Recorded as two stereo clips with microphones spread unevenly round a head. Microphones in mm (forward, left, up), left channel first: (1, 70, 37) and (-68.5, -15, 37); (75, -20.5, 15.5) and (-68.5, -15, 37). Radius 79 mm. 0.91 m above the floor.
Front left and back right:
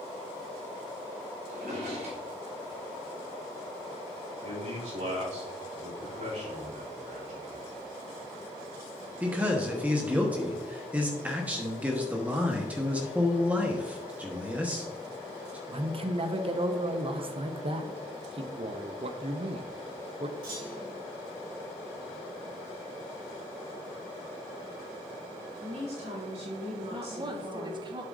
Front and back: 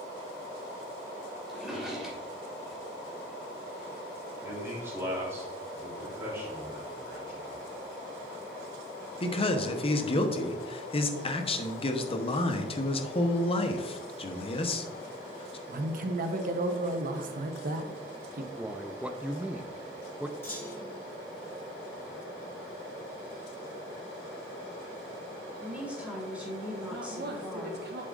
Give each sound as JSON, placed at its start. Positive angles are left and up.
{"t": 1.5, "sound": "a drawer", "azimuth_deg": -95, "distance_m": 2.5}
{"t": 4.4, "sound": "a man speaking", "azimuth_deg": -105, "distance_m": 3.0}
{"t": 9.2, "sound": "a man speaking", "azimuth_deg": -50, "distance_m": 1.1}
{"t": 15.7, "sound": "a man speaking", "azimuth_deg": -160, "distance_m": 1.0}
{"t": 18.6, "sound": "a man speaking", "azimuth_deg": -95, "distance_m": 0.6}
{"t": 20.4, "sound": "a clunk", "azimuth_deg": -75, "distance_m": 3.5}
{"t": 25.6, "sound": "a woman speaking", "azimuth_deg": -100, "distance_m": 3.5}
{"t": 26.9, "sound": "a woman speaking", "azimuth_deg": -175, "distance_m": 1.4}